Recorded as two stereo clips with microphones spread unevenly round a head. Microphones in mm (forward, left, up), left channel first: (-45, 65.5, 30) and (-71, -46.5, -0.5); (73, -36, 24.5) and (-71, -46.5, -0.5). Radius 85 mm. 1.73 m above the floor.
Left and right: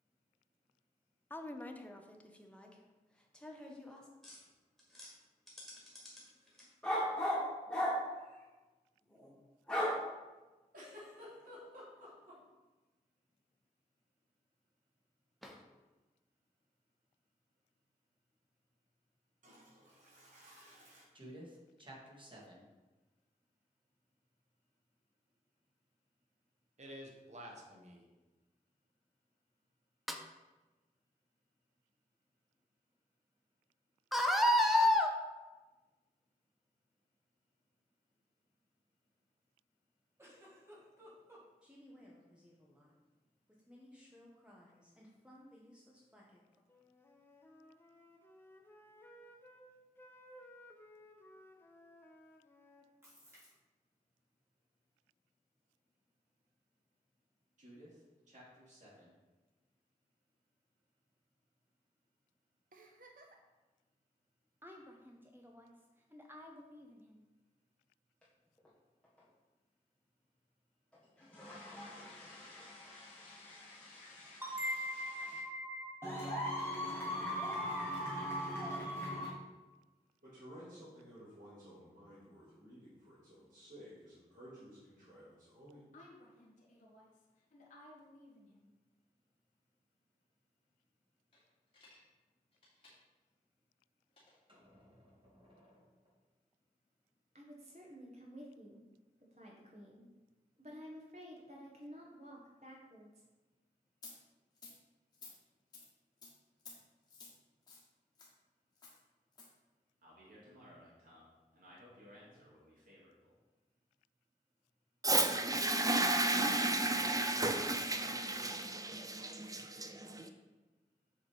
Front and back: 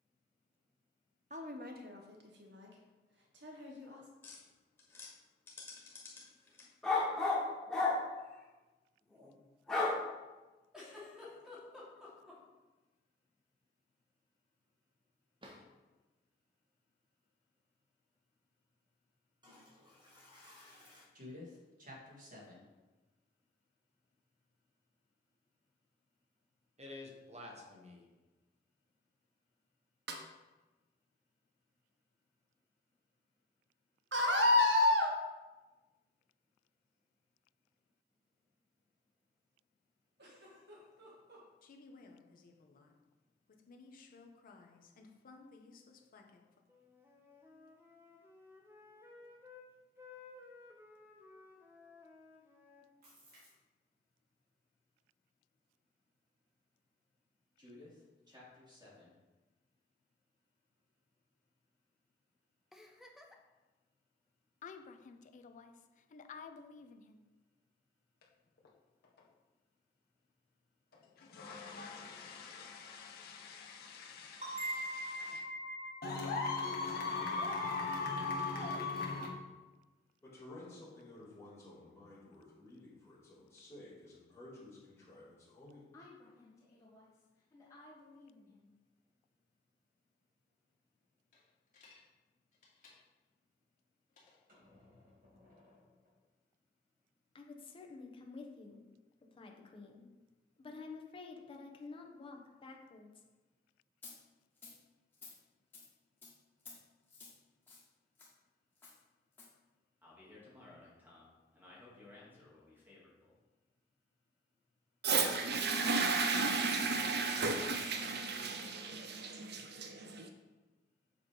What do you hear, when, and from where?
1.3 s a woman speaking: 135° left, 0.7 m; by 4.1 s 160° left, 2 m
4.2 s tapping: 30° left, 1.6 m
6.8 s a dog barking: 60° left, 1.4 m
10.7 s a giggle: 85° right, 3 m
15.4 s a drawer: 135° left, 0.9 m
19.4 s a toilet flushing: 115° right, 3.5 m
21.1 s a man speaking: 150° right, 2.5 m
26.8 s a man speaking: 130° right, 1.5 m
30.1 s a snare drum: 170° left, 0.8 m
34.1 s a scream: 165° left, 1.1 m
40.2 s a giggle: 175° right, 2.5 m
41.6 s a woman speaking: 15° right, 1.3 m
46.7 s a flute: 100° left, 0.8 m
53.0 s a splash: 170° right, 3.5 m
57.6 s a man speaking: 115° right, 4 m
62.7 s a giggle: 80° right, 0.8 m
64.6 s a woman speaking: 20° right, 0.7 m
68.2 s a toilet flushing: 5° right, 1.4 m
74.4 s a bell: 175° left, 1.6 m
76.0 s a clap: 5° left, 1.4 m
80.2 s a man speaking: 70° right, 4 m
85.9 s a woman speaking: 75° left, 1.9 m
91.3 s a dropped coin: 35° left, 2 m
94.5 s a squeak: 150° right, 4 m
97.3 s a woman speaking: 50° right, 1.3 m
104.0 s a dropped coin: 65° left, 1.5 m
110.0 s a man speaking: 95° right, 1.9 m
115.0 s a toilet flushing: 170° right, 0.6 m